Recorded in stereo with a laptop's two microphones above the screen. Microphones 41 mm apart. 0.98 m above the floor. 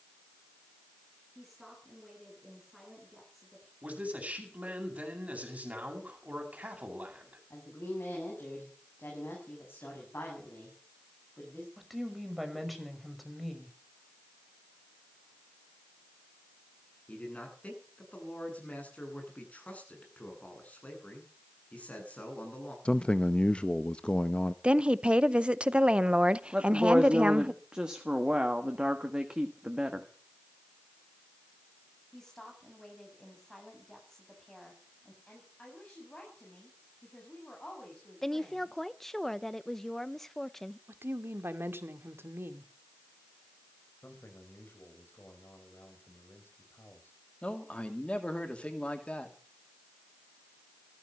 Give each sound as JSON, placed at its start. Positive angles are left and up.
{"t": 1.4, "sound": "a woman speaking", "side_deg": 0, "distance_m": 9.5}
{"t": 3.8, "sound": "a man speaking", "side_deg": -35, "distance_m": 8.5}
{"t": 7.5, "sound": "a woman speaking", "side_deg": 55, "distance_m": 8.0}
{"t": 11.8, "sound": "a woman speaking", "side_deg": 0, "distance_m": 5.5}
{"t": 17.1, "sound": "a man speaking", "side_deg": 35, "distance_m": 10.0}
{"t": 22.9, "sound": "a man speaking", "side_deg": 25, "distance_m": 0.7}
{"t": 24.6, "sound": "a woman speaking", "side_deg": -25, "distance_m": 0.7}
{"t": 26.5, "sound": "a woman speaking", "side_deg": -20, "distance_m": 1.2}
{"t": 32.1, "sound": "a woman speaking", "side_deg": 10, "distance_m": 8.5}
{"t": 35.3, "sound": "a woman speaking", "side_deg": 25, "distance_m": 8.0}
{"t": 38.2, "sound": "a woman speaking", "side_deg": 10, "distance_m": 0.9}
{"t": 40.9, "sound": "a woman speaking", "side_deg": -70, "distance_m": 2.0}
{"t": 44.0, "sound": "a man speaking", "side_deg": 55, "distance_m": 5.0}
{"t": 47.4, "sound": "a man speaking", "side_deg": 30, "distance_m": 2.5}